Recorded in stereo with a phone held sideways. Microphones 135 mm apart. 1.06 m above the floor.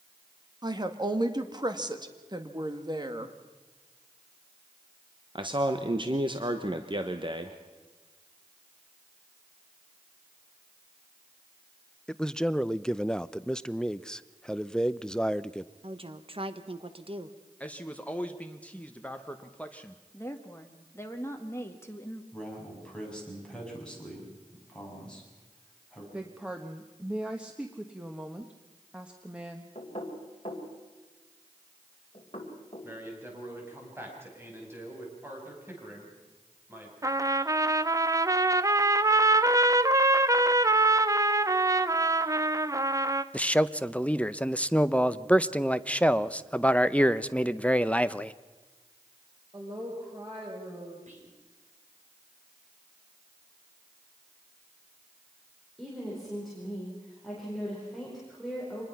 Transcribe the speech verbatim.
I have only to press it, and we're there. I saw an ingenious argument the other day. It was generally given out that Mister Meeks had a vague desire to get... Ojo tried to think what to do. As she was always being teased about her complexion. Therefore, they were not made to... In Rabble pressed impetuously. Pause. Her... Beg pardon. May I speak with you a moment? Asked the man. Marion Devereaux had come back to Annandale with Arthur Pickering. My... The shouts of the leaders and the snowballs bursting like shells about our ears made it very lively. A low cry arose. Even it seemed to me I could note a faint, clear open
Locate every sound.
0.6 s a woman speaking: 30° right (ahead or behind), 1.6 m
5.3 s a man speaking: 35° right (ahead or behind), 1.1 m
12.1 s a man speaking: 5° left (ahead or behind), 0.5 m
15.8 s a woman speaking: 40° right (ahead or behind), 1.2 m
17.6 s a man speaking: 10° left (ahead or behind), 1.2 m
20.1 s a woman speaking: 20° left (ahead or behind), 2 m
22.3 s a man speaking: 5° left (ahead or behind), 6.5 m
26.1 s a woman speaking: 5° right (ahead or behind), 1.1 m
29.8 s knocking: 45° left (ahead or behind), 3 m
32.8 s a man speaking: 15° right (ahead or behind), 5.5 m
37.0 s a trumpet: 25° right (ahead or behind), 0.6 m
43.3 s a man speaking: 10° left (ahead or behind), 0.6 m
49.5 s a woman speaking: 40° right (ahead or behind), 5.5 m
51.1 s whispering: 60° right (ahead or behind), 4.5 m
55.8 s a woman speaking: centre (ahead or behind), 5 m